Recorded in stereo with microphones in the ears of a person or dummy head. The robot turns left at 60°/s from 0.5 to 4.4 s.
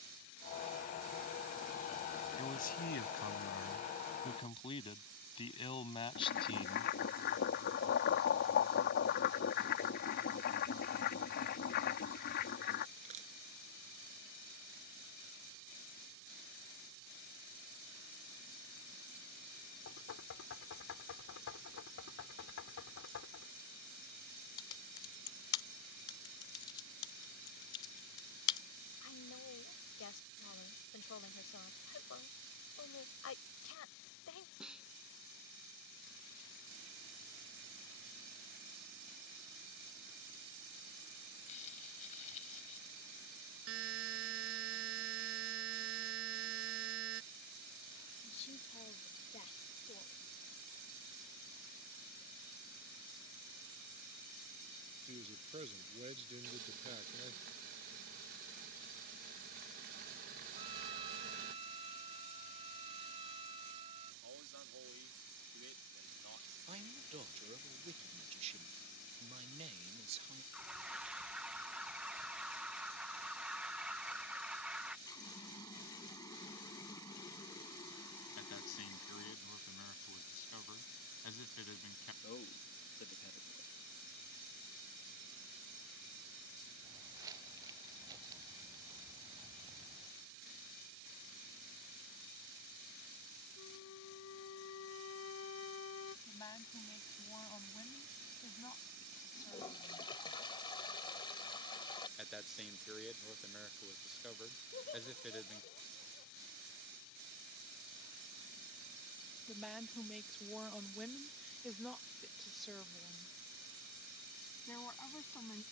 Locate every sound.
2.4 s a man speaking: 155° left; by 7.0 s 35° left
6.2 s boiling: 55° left (ahead or behind)
13.0 s crushing: 40° right (ahead or behind)
19.9 s knocking: 75° left (ahead or behind)
24.6 s typing on a keyboard: 25° left (ahead or behind)
29.0 s a woman speaking: 85° left
34.6 s a snare drum: centre (ahead or behind)
41.5 s crumpling: 45° left (ahead or behind)
43.7 s a buzzer: 65° right (ahead or behind)
48.2 s a woman speaking: 40° left (ahead or behind)
55.1 s a man speaking: 30° right (ahead or behind)
56.4 s boiling: 45° right (ahead or behind)
60.5 s a trumpet: 30° right (ahead or behind)
64.2 s a man speaking: 80° right
66.7 s a man speaking: 30° right (ahead or behind)
70.5 s an alarm: 5° right (ahead or behind)
75.1 s a running tap: 20° left (ahead or behind)
78.4 s a man speaking: 85° left
82.2 s a man speaking: 55° left (ahead or behind)
86.8 s footsteps: 15° right (ahead or behind); by 90.1 s 20° right (ahead or behind)
93.6 s a flute: 80° left
96.2 s a woman speaking: 25° left (ahead or behind)
99.3 s a toilet flushing: 25° left (ahead or behind)
102.2 s a man speaking: centre (ahead or behind)
104.7 s laughter: 50° left (ahead or behind)
109.5 s a woman speaking: 5° left (ahead or behind)
114.7 s a woman speaking: 10° left (ahead or behind)